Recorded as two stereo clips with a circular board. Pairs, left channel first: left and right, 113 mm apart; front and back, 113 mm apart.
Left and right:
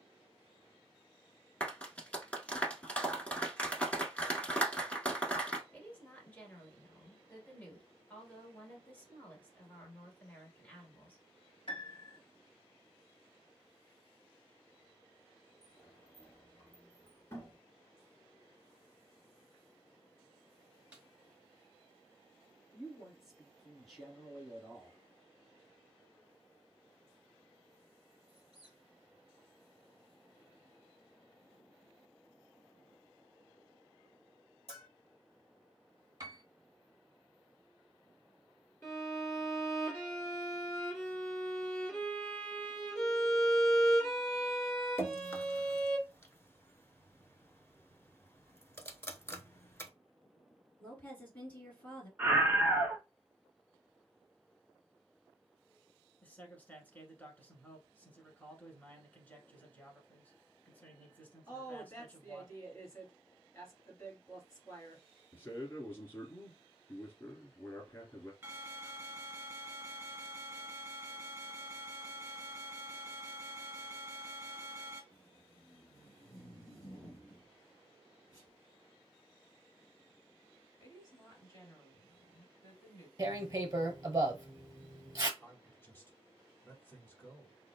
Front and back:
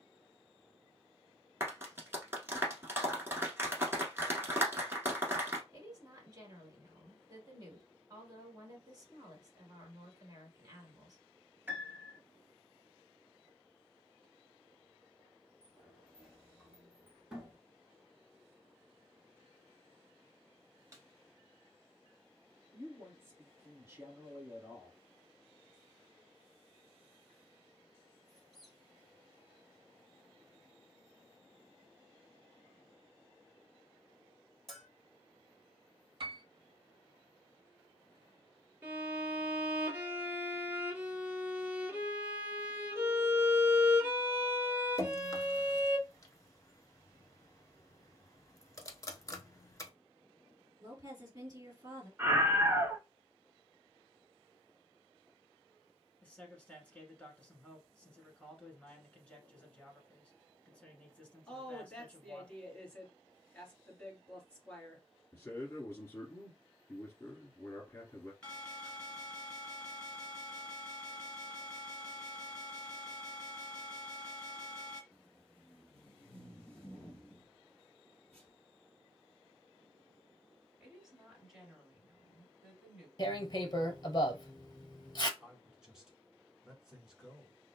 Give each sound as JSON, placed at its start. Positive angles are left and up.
{"t": 1.6, "sound": "a clap", "azimuth_deg": 150, "distance_m": 1.0}
{"t": 5.7, "sound": "a woman speaking", "azimuth_deg": 155, "distance_m": 1.5}
{"t": 11.7, "sound": "a piano", "azimuth_deg": 110, "distance_m": 0.6}
{"t": 15.6, "sound": "a sliding door", "azimuth_deg": 105, "distance_m": 1.6}
{"t": 20.9, "sound": "a snare drum", "azimuth_deg": -160, "distance_m": 1.2}
{"t": 22.7, "sound": "a man speaking", "azimuth_deg": 180, "distance_m": 1.6}
{"t": 28.3, "sound": "a squeak", "azimuth_deg": 85, "distance_m": 1.4}
{"t": 34.7, "sound": "a bell", "azimuth_deg": 85, "distance_m": 1.3}
{"t": 36.2, "sound": "a piano", "azimuth_deg": -145, "distance_m": 0.6}
{"t": 38.8, "sound": "a violin", "azimuth_deg": 130, "distance_m": 1.8}
{"t": 45.0, "sound": "dripping", "azimuth_deg": 40, "distance_m": 0.6}
{"t": 50.8, "sound": "a woman speaking", "azimuth_deg": 155, "distance_m": 1.9}
{"t": 52.2, "sound": "a scream", "azimuth_deg": -140, "distance_m": 1.3}
{"t": 56.2, "sound": "a man speaking", "azimuth_deg": 50, "distance_m": 1.1}
{"t": 61.5, "sound": "a woman speaking", "azimuth_deg": 70, "distance_m": 1.5}
{"t": 65.3, "sound": "a man speaking", "azimuth_deg": 50, "distance_m": 1.5}
{"t": 68.4, "sound": "an alarm", "azimuth_deg": -60, "distance_m": 1.7}
{"t": 75.1, "sound": "tape being pulled", "azimuth_deg": 65, "distance_m": 2.0}
{"t": 80.8, "sound": "a woman speaking", "azimuth_deg": 95, "distance_m": 2.0}
{"t": 83.2, "sound": "tearing paper", "azimuth_deg": -40, "distance_m": 0.6}
{"t": 85.4, "sound": "a man speaking", "azimuth_deg": 105, "distance_m": 1.4}